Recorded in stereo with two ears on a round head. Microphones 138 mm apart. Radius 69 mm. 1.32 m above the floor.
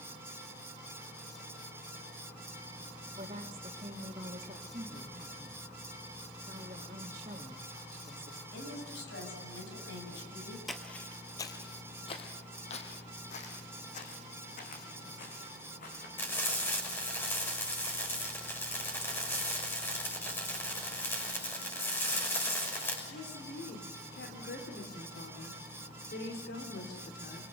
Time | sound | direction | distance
3.2 | a woman speaking | 30° right (ahead or behind) | 2.5 m
8.5 | a woman speaking | 90° left | 8 m
10.7 | footsteps | centre (ahead or behind) | 1.6 m
16.2 | frying | 15° left (ahead or behind) | 6 m
23.1 | a woman speaking | 65° left (ahead or behind) | 3.5 m